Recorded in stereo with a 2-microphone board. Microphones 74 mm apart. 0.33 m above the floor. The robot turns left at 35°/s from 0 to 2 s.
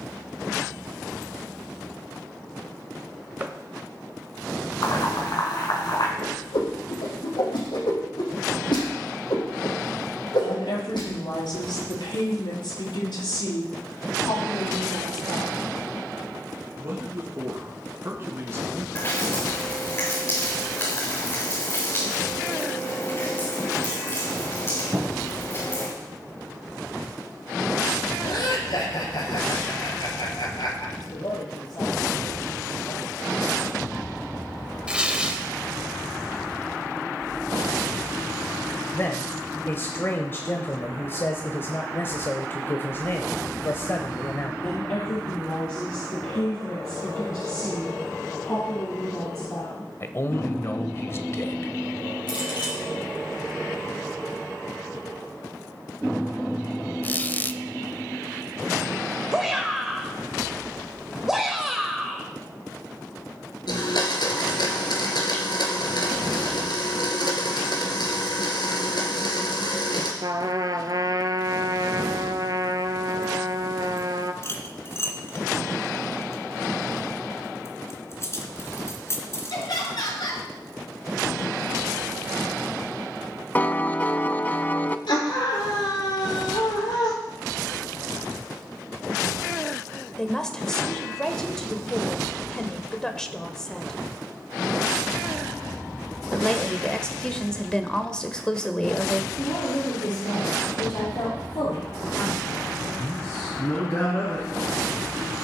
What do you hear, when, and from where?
3.4 s chopping: 25° right (ahead or behind), 1.6 m
4.8 s boiling: 65° left (ahead or behind), 3.5 m
6.2 s a whoosh: 85° left, 6 m
10.4 s a woman speaking: 80° left, 8 m
16.8 s a man speaking: 35° right (ahead or behind), 4 m
18.9 s dripping: 40° left (ahead or behind), 7.5 m
24.9 s a cupboard door: 35° right (ahead or behind), 6 m
28.2 s laughter: 75° left (ahead or behind), 7.5 m
31.0 s a man speaking: 80° left, 8 m
34.9 s tearing paper: 15° right (ahead or behind), 1.3 m
38.9 s a man speaking: 30° left (ahead or behind), 1.2 m
44.6 s a woman speaking: 55° left (ahead or behind), 6 m
50.0 s a man speaking: 35° left (ahead or behind), 1.1 m
52.3 s a clink: 80° left, 6 m
57.0 s a squeak: 25° left (ahead or behind), 0.5 m
59.3 s a shout: 5° right (ahead or behind), 1.6 m
63.7 s a blender: 75° left (ahead or behind), 3 m
70.2 s a trumpet: 60° right (ahead or behind), 1.0 m
74.4 s cutlery clinking: 35° left (ahead or behind), 2 m
79.5 s laughter: 70° left (ahead or behind), 5.5 m
83.5 s a piano: 25° left (ahead or behind), 0.6 m
85.1 s a scream: 80° left, 8 m
90.2 s a woman speaking: 10° left (ahead or behind), 1.3 m
96.3 s a woman speaking: 10° left (ahead or behind), 1.3 m
99.4 s a woman speaking: 80° left, 7.5 m
103.0 s a man speaking: 35° left (ahead or behind), 4.5 m